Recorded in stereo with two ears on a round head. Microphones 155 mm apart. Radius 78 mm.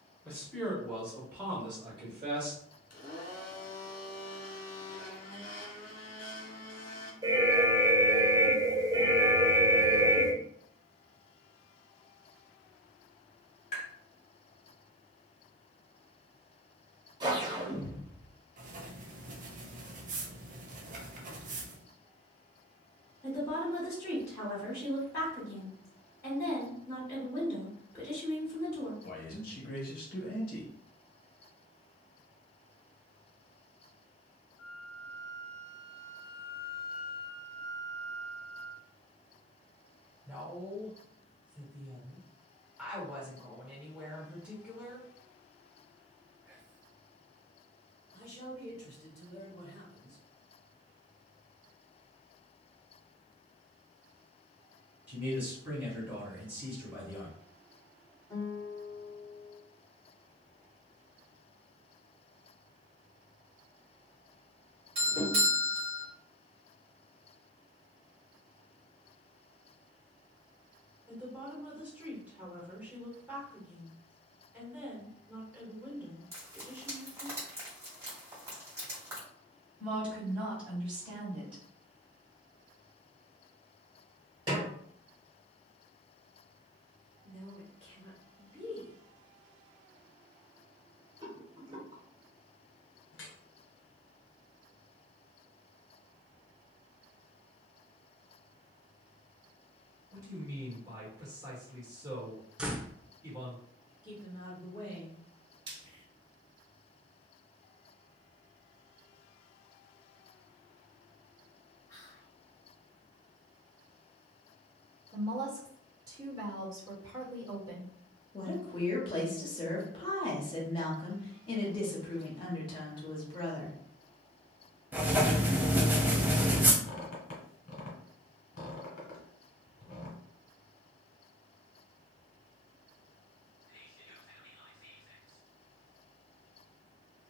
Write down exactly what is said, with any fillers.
My spirit was upon this, I confess. At the bottom of the street, however, she looked back again, and then knocked at the window, but issuing from the door. Why isn't she gracious to Auntie? No, said the other. I wasn't going anywhere in particular. I shall be interested to learn what happens. She made a spring at her daughter and seized her by the arm. At the bottom of the street, however, she looked back again, and then knocked at the window, but issuing from. Maud could not understand it. No, it cannot be. What do you mean by precisely so, Yvonne? Keep him out of the way. The mollusk's two valves were partly open. What a queer place to serve pie, said Malcolm in a disapproving undertone to his brother.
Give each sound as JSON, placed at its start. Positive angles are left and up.
{"t": 0.2, "sound": "a man speaking", "side_deg": 15, "distance_m": 1.7}
{"t": 2.9, "sound": "a blender", "side_deg": 50, "distance_m": 1.0}
{"t": 7.2, "sound": "an alarm", "side_deg": -20, "distance_m": 0.5}
{"t": 13.7, "sound": "tapping", "side_deg": 45, "distance_m": 1.8}
{"t": 17.2, "sound": "a whoosh", "side_deg": -25, "distance_m": 0.9}
{"t": 18.6, "sound": "writing", "side_deg": -45, "distance_m": 0.6}
{"t": 23.2, "sound": "a woman speaking", "side_deg": 15, "distance_m": 1.2}
{"t": 29.0, "sound": "a man speaking", "side_deg": 55, "distance_m": 1.3}
{"t": 34.6, "sound": "a flute", "side_deg": 85, "distance_m": 0.6}
{"t": 40.2, "sound": "a woman speaking", "side_deg": -5, "distance_m": 1.5}
{"t": 46.4, "sound": "whispering", "side_deg": -15, "distance_m": 0.9}
{"t": 48.1, "sound": "a man speaking", "side_deg": 40, "distance_m": 2.0}
{"t": 55.1, "sound": "a man speaking", "side_deg": -10, "distance_m": 2.0}
{"t": 58.3, "sound": "a guitar", "side_deg": 15, "distance_m": 1.3}
{"t": 65.0, "sound": "a doorbell", "side_deg": -35, "distance_m": 1.4}
{"t": 71.1, "sound": "a woman speaking", "side_deg": -10, "distance_m": 1.4}
{"t": 76.3, "sound": "frying", "side_deg": -20, "distance_m": 1.9}
{"t": 79.8, "sound": "a woman speaking", "side_deg": -10, "distance_m": 1.7}
{"t": 84.5, "sound": "a snare drum", "side_deg": -25, "distance_m": 1.8}
{"t": 87.2, "sound": "a woman speaking", "side_deg": 35, "distance_m": 1.7}
{"t": 91.2, "sound": "a rattle", "side_deg": -25, "distance_m": 1.6}
{"t": 93.1, "sound": "dripping", "side_deg": 80, "distance_m": 1.0}
{"t": 100.1, "sound": "a man speaking", "side_deg": -20, "distance_m": 1.4}
{"t": 102.6, "sound": "a door slam", "side_deg": -5, "distance_m": 0.6}
{"t": 104.0, "sound": "a woman speaking", "side_deg": 25, "distance_m": 1.3}
{"t": 105.7, "sound": "frying", "side_deg": -30, "distance_m": 0.9}
{"t": 111.9, "sound": "whispering", "side_deg": 20, "distance_m": 1.4}
{"t": 115.1, "sound": "a woman speaking", "side_deg": -25, "distance_m": 1.4}
{"t": 118.3, "sound": "a woman speaking", "side_deg": 30, "distance_m": 1.0}
{"t": 124.9, "sound": "writing", "side_deg": -10, "distance_m": 0.5}
{"t": 126.8, "sound": "a squeak", "side_deg": 50, "distance_m": 1.7}
{"t": 133.7, "sound": "whispering", "side_deg": 25, "distance_m": 0.8}